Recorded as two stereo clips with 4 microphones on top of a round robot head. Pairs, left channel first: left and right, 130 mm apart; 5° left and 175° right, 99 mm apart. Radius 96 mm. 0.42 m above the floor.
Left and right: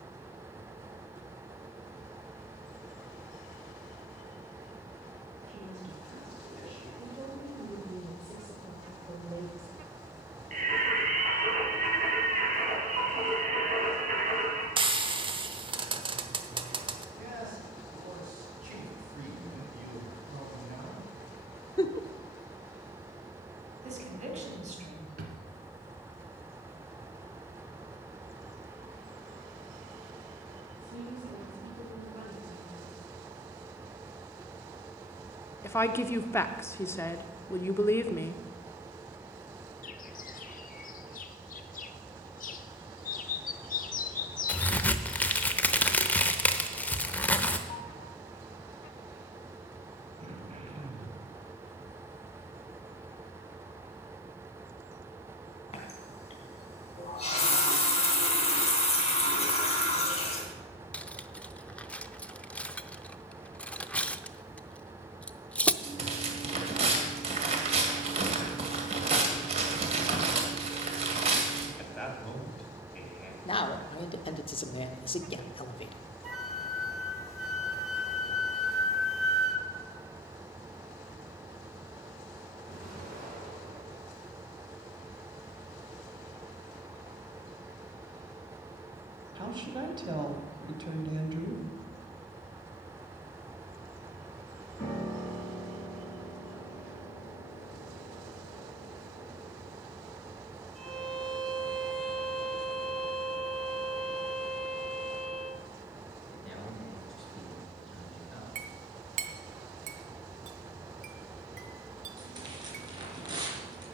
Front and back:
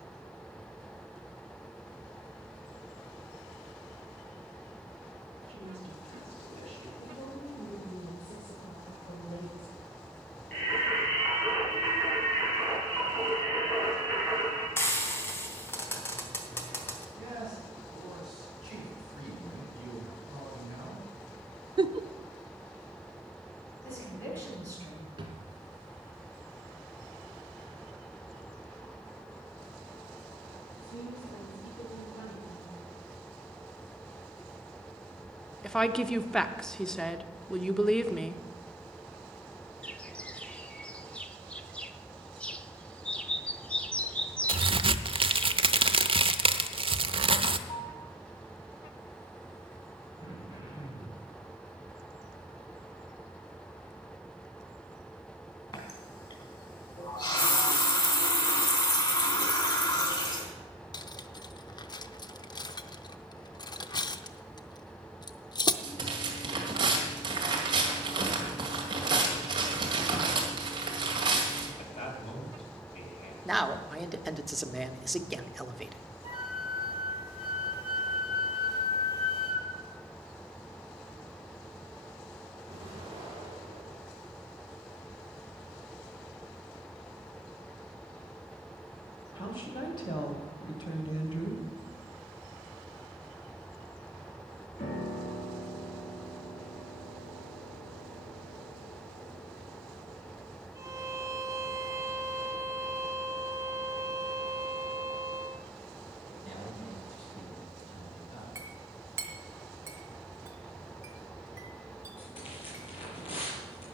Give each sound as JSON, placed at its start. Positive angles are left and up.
{"t": 5.5, "sound": "a woman speaking", "azimuth_deg": -125, "distance_m": 4.5}
{"t": 7.0, "sound": "a woman speaking", "azimuth_deg": -25, "distance_m": 2.0}
{"t": 10.5, "sound": "singing", "azimuth_deg": -75, "distance_m": 4.5}
{"t": 14.8, "sound": "frying", "azimuth_deg": -55, "distance_m": 1.2}
{"t": 17.1, "sound": "a man speaking", "azimuth_deg": -85, "distance_m": 5.0}
{"t": 21.8, "sound": "a giggle", "azimuth_deg": 150, "distance_m": 0.6}
{"t": 23.8, "sound": "a woman speaking", "azimuth_deg": -65, "distance_m": 3.5}
{"t": 25.2, "sound": "a drawer", "azimuth_deg": -115, "distance_m": 1.4}
{"t": 30.7, "sound": "a woman speaking", "azimuth_deg": -30, "distance_m": 6.0}
{"t": 35.6, "sound": "a woman speaking", "azimuth_deg": 80, "distance_m": 0.7}
{"t": 39.8, "sound": "a bird", "azimuth_deg": 85, "distance_m": 0.7}
{"t": 44.5, "sound": "a crack", "azimuth_deg": 170, "distance_m": 0.6}
{"t": 47.7, "sound": "a piano", "azimuth_deg": 35, "distance_m": 4.0}
{"t": 50.2, "sound": "throat clearing", "azimuth_deg": -55, "distance_m": 2.0}
{"t": 55.7, "sound": "a running tap", "azimuth_deg": 50, "distance_m": 3.5}
{"t": 60.9, "sound": "cutlery clinking", "azimuth_deg": 15, "distance_m": 0.6}
{"t": 65.8, "sound": "tearing paper", "azimuth_deg": -130, "distance_m": 2.0}
{"t": 71.8, "sound": "a man speaking", "azimuth_deg": 5, "distance_m": 3.5}
{"t": 73.5, "sound": "a man speaking", "azimuth_deg": 95, "distance_m": 1.0}
{"t": 76.2, "sound": "a flute", "azimuth_deg": 0, "distance_m": 2.0}
{"t": 82.7, "sound": "an explosion", "azimuth_deg": -110, "distance_m": 5.5}
{"t": 89.3, "sound": "a woman speaking", "azimuth_deg": -40, "distance_m": 2.5}
{"t": 94.8, "sound": "a piano", "azimuth_deg": 20, "distance_m": 3.5}
{"t": 100.8, "sound": "a violin", "azimuth_deg": 170, "distance_m": 1.4}
{"t": 106.3, "sound": "a man speaking", "azimuth_deg": 5, "distance_m": 6.5}
{"t": 108.5, "sound": "a clink", "azimuth_deg": -105, "distance_m": 1.0}
{"t": 112.2, "sound": "tearing paper", "azimuth_deg": -35, "distance_m": 4.0}